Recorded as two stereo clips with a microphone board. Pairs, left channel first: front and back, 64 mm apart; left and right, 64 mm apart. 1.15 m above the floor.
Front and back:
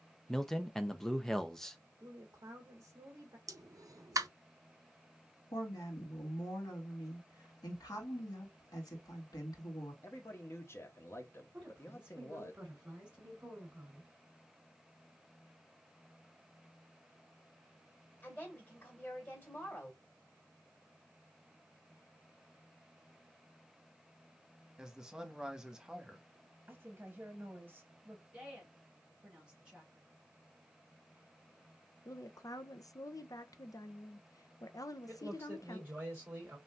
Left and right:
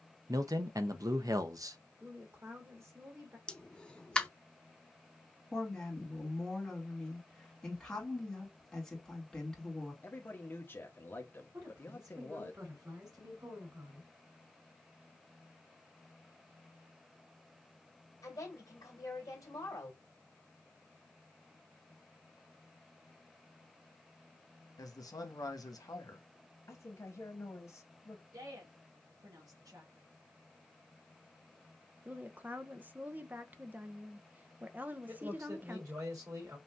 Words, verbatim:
Milton and the Blue Hills. Blew a cloud and slowly back. Poor mammy will mourn over me and cuddle me up as if I'd been to the war. Everybody knew Jeff and liked him, but the odd thing was... butterflies to be born upon. And then we can come here again tomorrow. As the sun rises higher. I think I hear a noise. Look, Dan, pronounced the chaplain. Julia Cloud went slowly back to a dining room, where Ellen was it seated on the couch. It looks at me joyously up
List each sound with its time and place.
0.3 s a man speaking: 85° right, 0.6 m
2.0 s a woman speaking: 140° right, 1.3 m
3.5 s a pop: 165° left, 0.5 m
5.5 s a woman speaking: 10° left, 2 m
10.0 s a man speaking: 40° left, 0.9 m
11.5 s a woman speaking: 110° right, 3 m
18.2 s a woman speaking: 60° left, 2.0 m
24.8 s a man speaking: 100° left, 1.0 m
26.7 s a woman speaking: 115° left, 0.9 m
28.3 s a woman speaking: 105° right, 1.9 m
32.0 s a woman speaking: 30° right, 0.5 m
35.1 s a man speaking: 120° right, 3 m